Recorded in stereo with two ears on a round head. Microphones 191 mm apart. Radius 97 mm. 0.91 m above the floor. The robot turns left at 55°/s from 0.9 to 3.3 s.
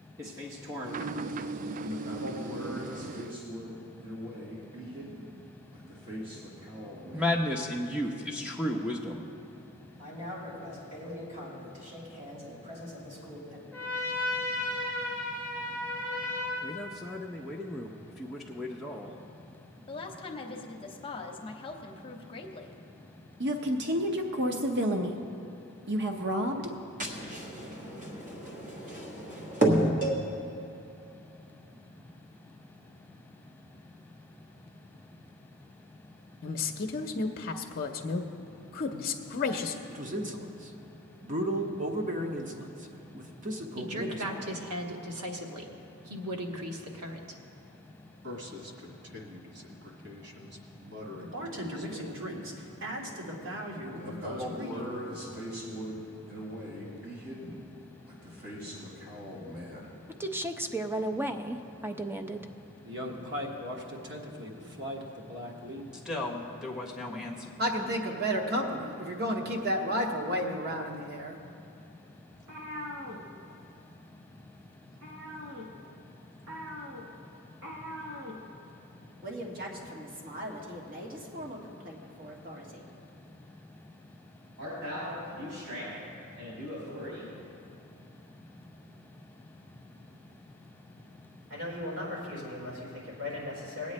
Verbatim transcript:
his face torn. And the devil wears his face would, in a way, be hidden, like the face of a cow. Madness in youth is true wisdom. I now request Bailey and Conrad to shake hands in the presence of the school admin. Wait outside in the waiting room, if you wish to wait at all. The last time I visited the spas, my health improved greatly. You have continued your course of villainy. You have robbed... No mosquitoes, no passports, no... Goodness gracious. It was insolence. Brutal, overbearing insolence. With physical... He jerked back his head decisively. He would increase the current. Ursus continued his imprecations, muttering... The bartender mixing drinks adds to the value of those drinks. The blur his face would, in a way, be hidden, like the face of a cowled man. What did Shakespeare run away? I demanded. The young Pike watched attentively the flight of the black lead. Still, there was no answer. I can think of better company if you're going to keep that rifle waving around in the air. William judged from the smile that he had made his formal complaint before authority. Art thou a new strength and a new authority? I know you will not refuse me unless you think it right and necessary.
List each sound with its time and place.
0.2 s a man speaking: 15° right, 1.2 m; by 1.5 s 50° right, 1.2 m
1.8 s a man speaking: 70° right, 1.6 m; by 7.5 s 155° right, 1.6 m
7.1 s a man speaking: 5° right (ahead or behind), 0.7 m
10.0 s a man speaking: 40° right (ahead or behind), 4.5 m
13.7 s a trumpet: 10° right (ahead or behind), 4.5 m
16.6 s a man speaking: centre (ahead or behind), 0.6 m
19.9 s a woman speaking: 25° left (ahead or behind), 1.0 m
23.4 s a woman speaking: 55° right (ahead or behind), 0.8 m
27.0 s tapping: 35° right (ahead or behind), 1.3 m
30.0 s a cowbell: 45° right (ahead or behind), 2.5 m
36.4 s a woman speaking: 45° left (ahead or behind), 0.7 m
39.9 s a man speaking: 35° right (ahead or behind), 1.0 m
43.8 s a woman speaking: 80° right, 1.3 m
48.2 s a man speaking: 55° right (ahead or behind), 1.7 m
51.2 s a man speaking: 70° right (ahead or behind), 2 m
54.0 s a man speaking: 55° right (ahead or behind), 4 m
60.1 s a woman speaking: 10° right (ahead or behind), 0.6 m
62.8 s a man speaking: 55° right (ahead or behind), 1.4 m
65.9 s a woman speaking: 5° right (ahead or behind), 1.4 m
67.6 s a man speaking: 50° right (ahead or behind), 1.1 m
72.3 s a cat meowing: 65° right (ahead or behind), 2 m
79.2 s a woman speaking: 45° right (ahead or behind), 1.8 m
84.6 s a man speaking: 80° right, 4.5 m
91.5 s a man speaking: 75° right (ahead or behind), 4 m